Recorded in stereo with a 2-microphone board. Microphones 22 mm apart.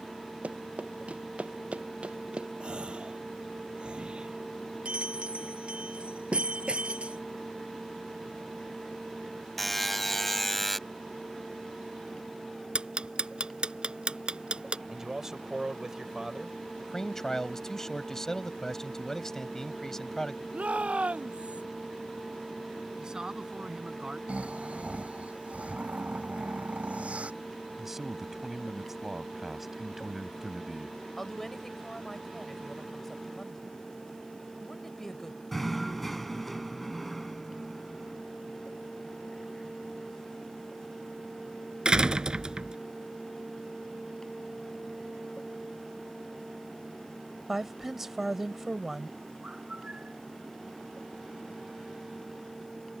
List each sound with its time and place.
0.4 s running footsteps: 85° right; by 2.5 s 60° right (ahead or behind)
2.6 s a gasp: 45° right (ahead or behind)
4.8 s a bell: 60° right (ahead or behind)
9.6 s a buzzer: 10° left (ahead or behind)
12.8 s ticking: 45° right (ahead or behind)
14.9 s a man speaking: 20° right (ahead or behind)
16.8 s a man speaking: 25° left (ahead or behind)
20.5 s a shout: 80° right
23.0 s a man speaking: 30° right (ahead or behind)
24.3 s snoring: 70° right (ahead or behind)
27.8 s a man speaking: 15° right (ahead or behind)
31.2 s a woman speaking: 15° left (ahead or behind)
35.5 s knocking: 5° left (ahead or behind)
41.9 s a door slam: 35° right (ahead or behind)
47.5 s a woman speaking: 10° right (ahead or behind)
49.4 s a bird: 60° right (ahead or behind)